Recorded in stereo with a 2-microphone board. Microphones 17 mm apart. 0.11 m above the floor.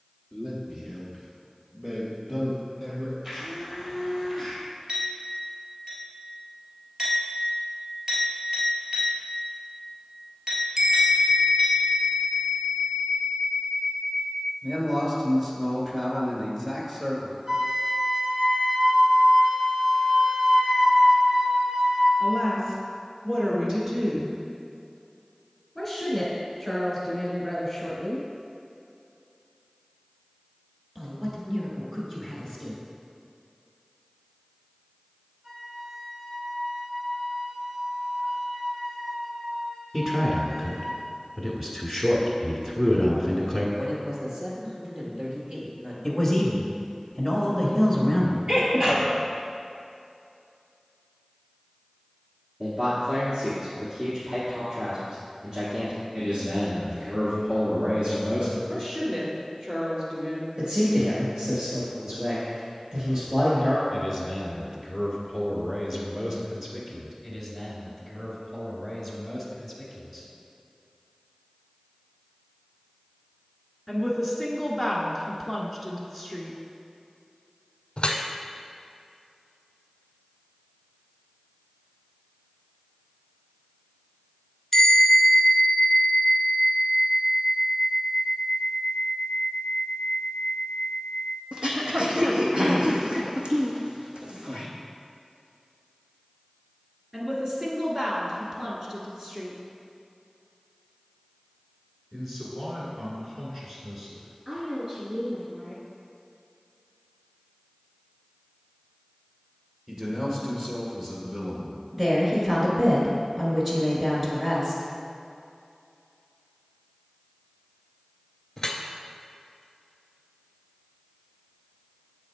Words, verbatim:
Let me help you. But don't ever. Man lost in the snow traveled in an exact circle. Alas, what are we to do? Why shouldn't it? Charles demanded rather shortly. By what miracle could you have escaped? He tried on the coat, but it was too short, and he threw it off and declared, When it was the seven hundred thirty-eighth night. It was evening, and all the hills around them. And bought flaring suits with huge pipe-top trousers and gigantic. It is then that the curved polar rays are most. Why shouldn't it? Charles demanded. It seemed to him, as though slipping this way, that he was flying dark. It is then that the curved polar rays are most conspicuous. It is then that the curved polar rays are most conspicuous. And with a single bound, he plunged into the street. And with a single bound, he plunged into the street. In sublime unconsciousness of. I know what you mean, my lord. He denounced himself as a villain. There he found a bed, on which he lay down to rest.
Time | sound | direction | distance
0.3 | a man speaking | 50° right (ahead or behind) | 1.8 m
3.2 | a blender | 35° right (ahead or behind) | 2 m
4.9 | a clink | 50° right (ahead or behind) | 1.8 m
10.8 | a bell | 35° right (ahead or behind) | 0.5 m
14.6 | a man speaking | 20° right (ahead or behind) | 1.6 m
17.5 | a flute | 60° right (ahead or behind) | 1.9 m
22.2 | a woman speaking | 30° right (ahead or behind) | 1.8 m
25.8 | a woman speaking | 5° left (ahead or behind) | 1.2 m
30.9 | a man speaking | 25° right (ahead or behind) | 1.7 m
35.4 | a flute | 15° right (ahead or behind) | 1.4 m
39.9 | a man speaking | 15° right (ahead or behind) | 1.1 m
43.8 | a man speaking | 50° right (ahead or behind) | 1.8 m
46.0 | a man speaking | centre (ahead or behind) | 1.1 m
48.5 | a sneeze | 45° right (ahead or behind) | 1.6 m
52.6 | a man speaking | 45° right (ahead or behind) | 1.6 m
56.1 | a man speaking | 55° right (ahead or behind) | 1.8 m
58.7 | a woman speaking | 45° right (ahead or behind) | 2 m
60.6 | a man speaking | 40° right (ahead or behind) | 2.0 m
63.9 | a man speaking | 30° right (ahead or behind) | 1.5 m
67.2 | a man speaking | 10° right (ahead or behind) | 1.7 m
73.9 | a woman speaking | 15° right (ahead or behind) | 1.1 m
78.0 | dripping | 75° left (ahead or behind) | 0.6 m
84.7 | a bell | 15° left (ahead or behind) | 0.6 m
91.5 | throat clearing | 80° right | 0.9 m
97.1 | a woman speaking | 40° right (ahead or behind) | 1.4 m
102.1 | a man speaking | 20° right (ahead or behind) | 1.4 m
104.5 | a woman speaking | 20° right (ahead or behind) | 2.0 m
109.9 | a man speaking | 40° right (ahead or behind) | 1.9 m
111.9 | a woman speaking | 20° right (ahead or behind) | 1.6 m
118.6 | dripping | 25° left (ahead or behind) | 0.6 m